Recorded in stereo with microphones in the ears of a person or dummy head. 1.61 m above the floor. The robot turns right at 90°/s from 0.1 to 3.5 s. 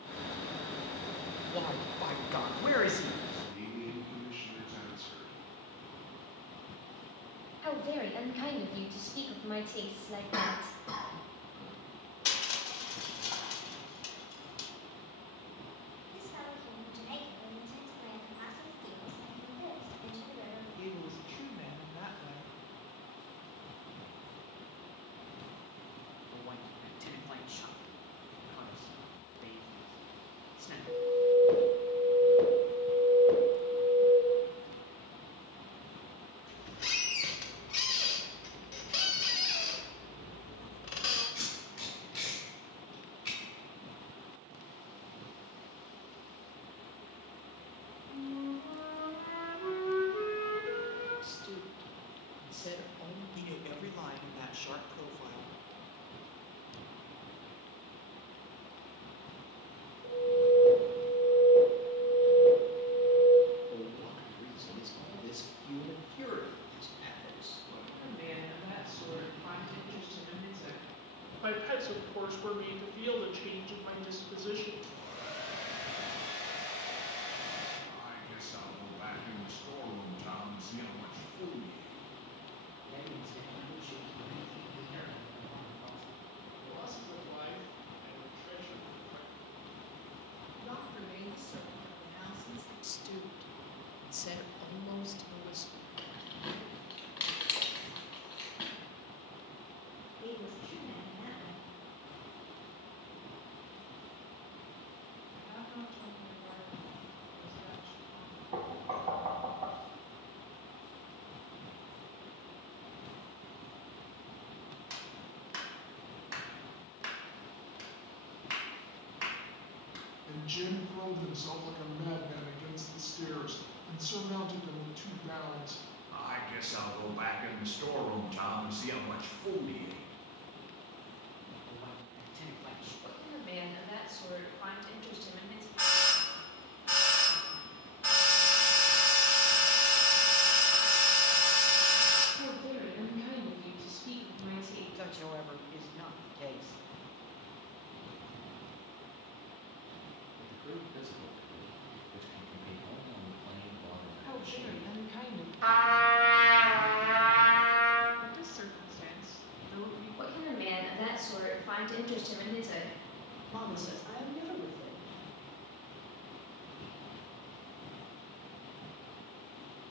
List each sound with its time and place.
1.5 s a man speaking: straight ahead, 0.7 m; by 3.2 s 150° left, 0.7 m
3.3 s a man speaking: 10° left (ahead or behind), 0.7 m; by 5.4 s 5° right (ahead or behind), 0.7 m
7.6 s a woman speaking: 10° left (ahead or behind), 0.8 m
10.3 s a cough: 15° left (ahead or behind), 0.9 m
12.2 s crushing: 80° left, 0.6 m
16.1 s a woman speaking: 35° right (ahead or behind), 1.4 m
20.8 s a woman speaking: 20° left (ahead or behind), 0.5 m
26.3 s a man speaking: 50° left (ahead or behind), 0.7 m
30.9 s an alarm: 5° right (ahead or behind), 1.7 m
36.5 s a squeak: 40° left (ahead or behind), 0.7 m
41.4 s tape being pulled: 5° right (ahead or behind), 1.9 m
48.1 s a flute: 25° right (ahead or behind), 1.2 m
51.2 s a woman speaking: 25° left (ahead or behind), 0.6 m
53.4 s a man speaking: 80° left, 0.7 m
60.0 s an alarm: 40° right (ahead or behind), 1.7 m
63.7 s a man speaking: 20° left (ahead or behind), 1.0 m
67.7 s a woman speaking: 25° right (ahead or behind), 0.9 m
71.4 s a woman speaking: 70° right (ahead or behind), 1.0 m
74.8 s a hair dryer: 20° right (ahead or behind), 1.5 m
77.9 s a man speaking: 65° left (ahead or behind), 1.4 m
82.9 s a man speaking: 55° right (ahead or behind), 2 m
86.6 s a man speaking: 45° left (ahead or behind), 1.0 m
90.6 s a woman speaking: 5° right (ahead or behind), 1.5 m
92.8 s a woman speaking: 80° left, 0.6 m
96.0 s keys jangling: 15° left (ahead or behind), 0.9 m
100.2 s a woman speaking: 10° left (ahead or behind), 0.9 m
105.3 s a woman speaking: 10° left (ahead or behind), 1.5 m
108.5 s knocking: 30° right (ahead or behind), 0.8 m
114.9 s a clap: 65° right (ahead or behind), 1.2 m
120.3 s a woman speaking: 5° left (ahead or behind), 1.7 m
126.1 s a man speaking: 60° right (ahead or behind), 0.6 m
131.7 s a man speaking: 55° right (ahead or behind), 2 m
133.0 s a woman speaking: 15° left (ahead or behind), 1.4 m
135.8 s a doorbell: 10° left (ahead or behind), 0.8 m
142.4 s a woman speaking: 60° right (ahead or behind), 2 m
144.9 s a man speaking: 5° left (ahead or behind), 0.7 m
150.4 s a man speaking: 25° right (ahead or behind), 0.5 m
154.2 s a woman speaking: 10° left (ahead or behind), 0.8 m
155.6 s a trumpet: 65° right (ahead or behind), 0.9 m
158.2 s a woman speaking: 50° left (ahead or behind), 0.8 m
160.2 s a woman speaking: 60° left (ahead or behind), 1.0 m
163.5 s a woman speaking: 20° right (ahead or behind), 1.8 m